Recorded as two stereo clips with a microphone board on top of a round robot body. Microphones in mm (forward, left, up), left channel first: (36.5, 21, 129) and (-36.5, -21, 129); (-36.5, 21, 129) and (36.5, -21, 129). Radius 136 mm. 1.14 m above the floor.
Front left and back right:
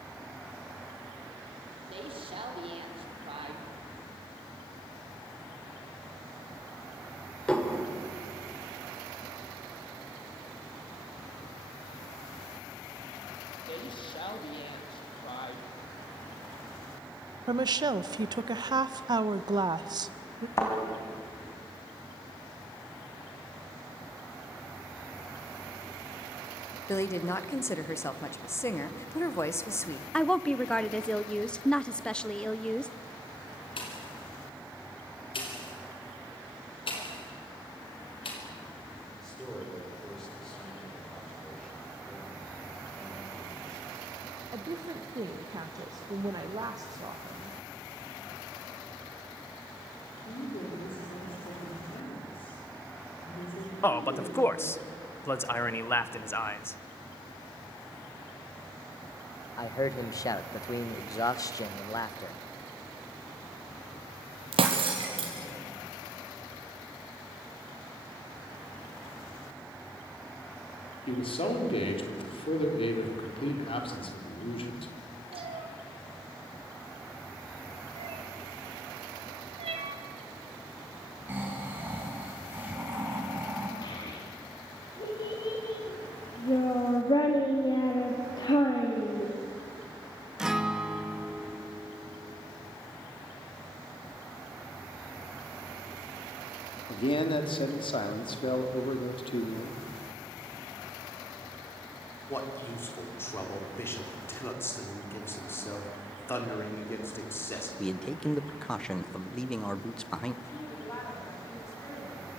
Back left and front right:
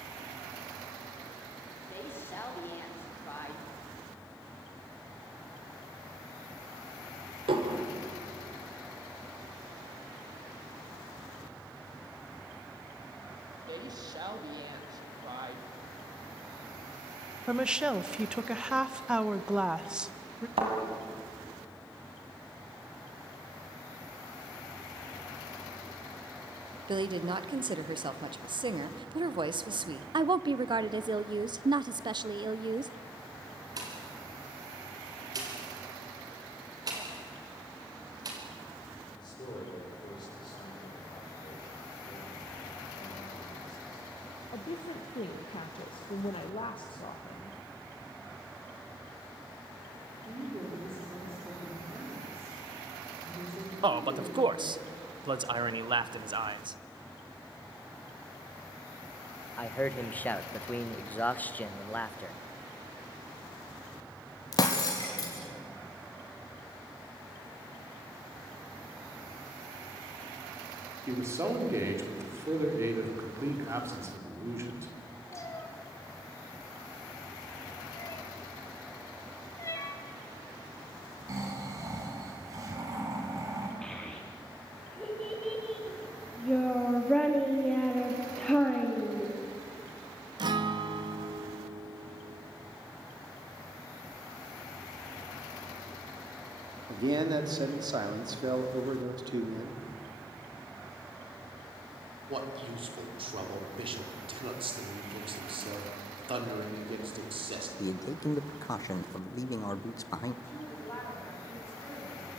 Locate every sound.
1.9 s a woman speaking: 145° right, 3.5 m
7.5 s dishes clattering: 50° right, 3 m
13.7 s a woman speaking: 10° left, 2.5 m
17.5 s a woman speaking: 110° right, 0.8 m
20.6 s a thud: 30° right, 5 m
26.9 s a woman speaking: 25° right, 1.4 m
30.1 s a woman speaking: 50° right, 0.7 m
33.8 s a pop: 15° left, 5 m
39.1 s a man speaking: 115° left, 4.5 m
44.5 s a woman speaking: 165° left, 1.2 m
50.2 s a woman speaking: 35° left, 4 m
53.8 s a man speaking: 30° right, 1.2 m
59.6 s a man speaking: 80° left, 0.9 m
64.5 s breaking glass: 165° right, 4.5 m
71.1 s a man speaking: 30° left, 3.5 m
75.3 s a cat meowing: 150° right, 2.5 m
81.3 s snoring: 80° right, 4.5 m
83.8 s a child speaking: 70° left, 2.5 m
90.4 s a guitar: 65° right, 1.3 m
96.9 s a man speaking: 10° left, 2.5 m
102.3 s a man speaking: 35° right, 3.5 m
107.8 s a man speaking: 110° left, 1.2 m
110.4 s a woman speaking: 90° left, 9.5 m